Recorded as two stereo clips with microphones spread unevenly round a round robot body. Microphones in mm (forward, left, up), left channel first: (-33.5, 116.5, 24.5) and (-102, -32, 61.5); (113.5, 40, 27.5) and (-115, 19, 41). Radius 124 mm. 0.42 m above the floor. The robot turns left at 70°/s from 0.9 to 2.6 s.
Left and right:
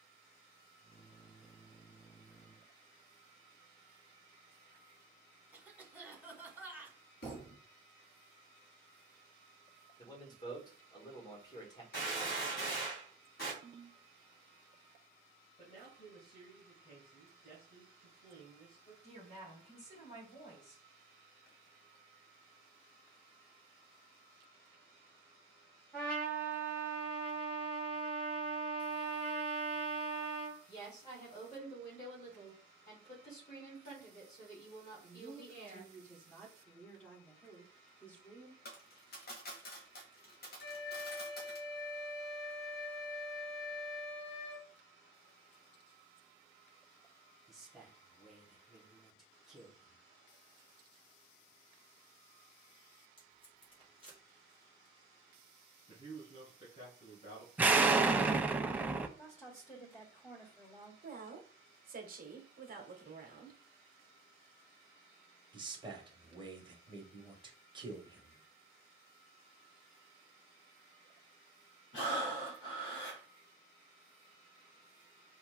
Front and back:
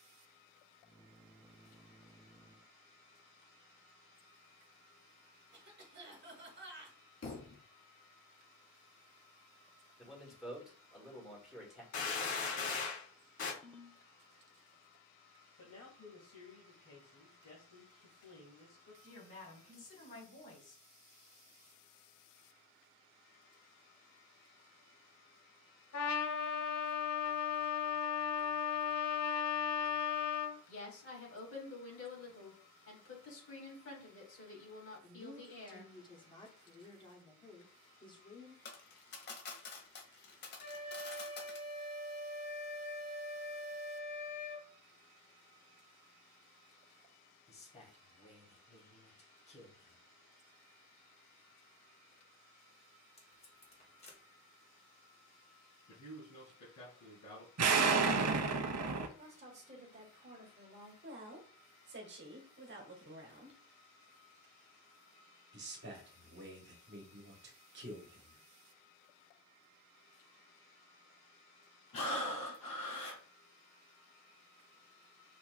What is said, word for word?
The women's vote, a little more pure technical. But now came a series of cases destined to fling this book. Dear madam, consider my voice. Yes, I have opened the window a little and put the screen in front of it so that you will not feel the air. It is not clear down the hole. His room. He spat in a way that made me want to kill him. But here was no spectacular battle. You must have stood at that corner for a while. Well, said she, without looking round. He spat in a way that made me want to kill him.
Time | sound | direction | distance
5.5 | a cough | 155° left | 1.9 m
7.2 | a thud | 40° left | 2 m
10.0 | a man speaking | 95° left | 1.7 m
11.9 | a gunshot | 35° left | 3 m
13.6 | a ringtone | 80° right | 0.5 m
15.6 | a man speaking | 15° left | 2 m
19.0 | a woman speaking | 25° left | 3 m
25.9 | a trumpet | 20° right | 0.8 m
30.7 | a woman speaking | 30° left | 3 m
35.0 | a woman speaking | 30° left | 1.2 m
38.6 | a dropped coin | 50° left | 1.1 m
40.6 | a flute | 55° left | 2.5 m
47.5 | a man speaking | 5° right | 1.6 m
53.2 | tape being pulled | 50° left | 1.8 m
55.9 | a man speaking | 10° left | 3 m
57.6 | an explosion | 170° left | 0.6 m
59.2 | a woman speaking | 130° left | 1.6 m
61.0 | a woman speaking | 145° right | 1.3 m
65.5 | a man speaking | straight behind | 1.5 m
71.9 | breathing | 35° left | 2 m